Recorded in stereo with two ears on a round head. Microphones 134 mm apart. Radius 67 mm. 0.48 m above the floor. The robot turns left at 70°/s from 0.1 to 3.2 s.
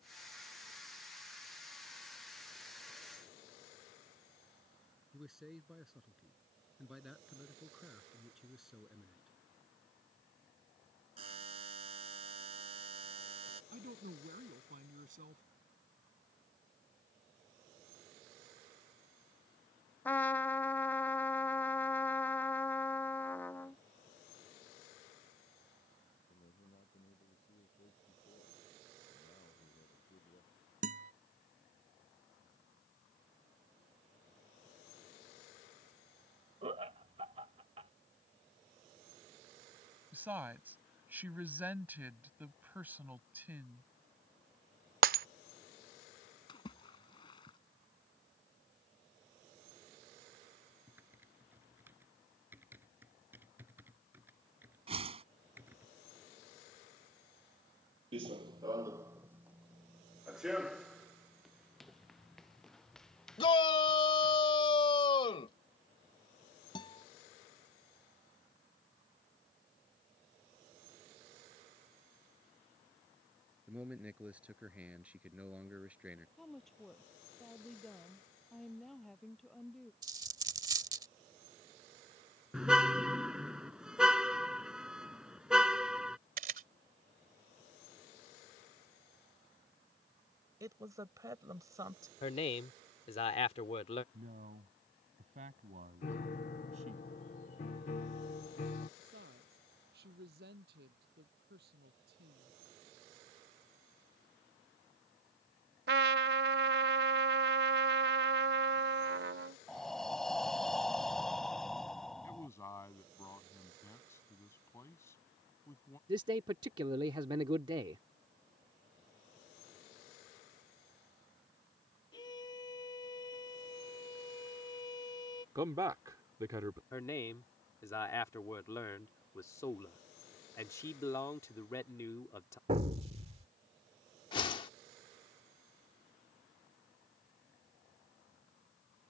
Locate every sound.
5.1 s a man speaking: centre (ahead or behind)
11.2 s a buzzer: 40° right (ahead or behind)
13.7 s a woman speaking: 55° right (ahead or behind)
20.1 s a trumpet: 10° left (ahead or behind)
26.3 s a man speaking: 45° left (ahead or behind)
30.8 s a guitar: 55° right (ahead or behind)
36.6 s laughter: 40° right (ahead or behind)
40.1 s a woman speaking: 10° right (ahead or behind)
45.0 s breaking glass: 60° right (ahead or behind)
46.5 s a splash: 35° left (ahead or behind)
50.9 s typing on a keyboard: 15° right (ahead or behind)
54.9 s a whoosh: 40° right (ahead or behind)
58.1 s running footsteps: 40° right (ahead or behind); by 64.4 s 5° left (ahead or behind)
63.4 s a shout: 35° left (ahead or behind)
66.8 s a guitar: 30° left (ahead or behind)
73.7 s a man speaking: 10° right (ahead or behind)
76.4 s a woman speaking: 5° left (ahead or behind)
80.0 s a dropped coin: 25° right (ahead or behind)
82.5 s a car horn: 5° right (ahead or behind)
86.4 s a camera shutter: 60° right (ahead or behind)
90.6 s a woman speaking: 25° right (ahead or behind)
92.2 s a man speaking: 40° left (ahead or behind)
94.1 s a man speaking: 55° right (ahead or behind)
96.0 s a piano: 50° left (ahead or behind)
99.0 s a woman speaking: 75° right (ahead or behind)
105.9 s a trumpet: 75° right (ahead or behind)
109.7 s breathing: centre (ahead or behind)
112.2 s a man speaking: 20° left (ahead or behind)
116.1 s a man speaking: 30° right (ahead or behind)
122.1 s a violin: 30° left (ahead or behind)
125.5 s a man speaking: 25° right (ahead or behind)
126.9 s a man speaking: 20° left (ahead or behind)
132.7 s an explosion: 40° right (ahead or behind)
134.3 s a whoosh: 30° left (ahead or behind)